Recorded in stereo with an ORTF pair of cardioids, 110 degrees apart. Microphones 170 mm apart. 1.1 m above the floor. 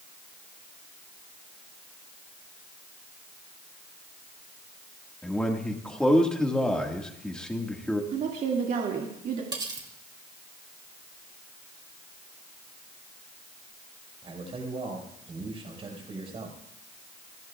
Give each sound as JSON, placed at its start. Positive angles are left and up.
{"t": 5.2, "sound": "a man speaking", "azimuth_deg": 5, "distance_m": 1.8}
{"t": 8.1, "sound": "a woman speaking", "azimuth_deg": -55, "distance_m": 2.0}
{"t": 9.5, "sound": "cutlery clinking", "azimuth_deg": -25, "distance_m": 3.0}
{"t": 14.2, "sound": "a man speaking", "azimuth_deg": -35, "distance_m": 5.0}